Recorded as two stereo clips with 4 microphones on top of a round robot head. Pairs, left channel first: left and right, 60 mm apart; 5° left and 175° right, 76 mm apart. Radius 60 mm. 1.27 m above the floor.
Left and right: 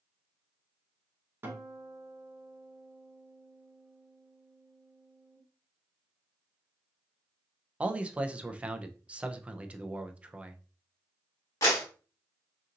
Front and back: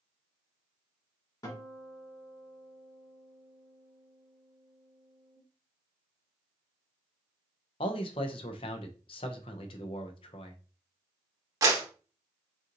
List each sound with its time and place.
1.4 s a guitar: 40° right, 2 m
7.8 s a man speaking: 20° right, 0.7 m
11.6 s a clap: 140° left, 1.9 m